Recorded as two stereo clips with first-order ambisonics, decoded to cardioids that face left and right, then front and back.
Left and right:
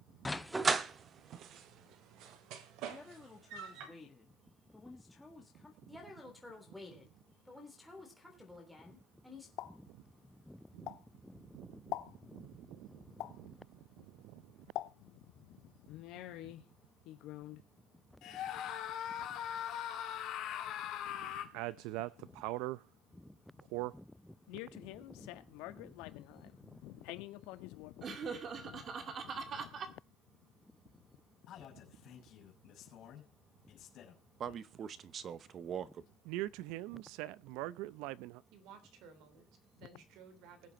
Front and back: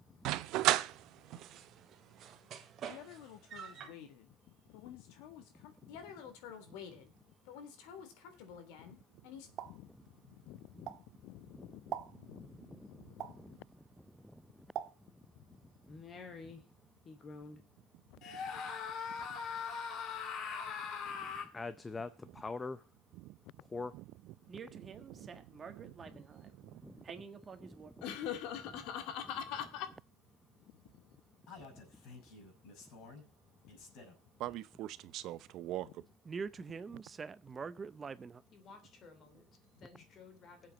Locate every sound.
0.2 s a dog barking: 170° left, 0.6 m; by 3.9 s 120° right, 2.5 m
2.9 s a woman speaking: 5° left, 1.6 m
5.9 s a woman speaking: straight ahead, 3.5 m
9.6 s a pop: 130° left, 1.1 m
15.9 s a woman speaking: 65° left, 1.5 m
18.2 s a scream: 45° left, 2.5 m
21.5 s a man speaking: 75° right, 0.5 m
24.5 s a man speaking: 110° left, 1.6 m
28.0 s laughter: 30° right, 1.9 m
31.5 s a man speaking: 35° left, 6 m
34.4 s a man speaking: 145° right, 0.8 m
36.2 s a man speaking: 110° right, 0.6 m
38.5 s a woman speaking: 60° right, 3 m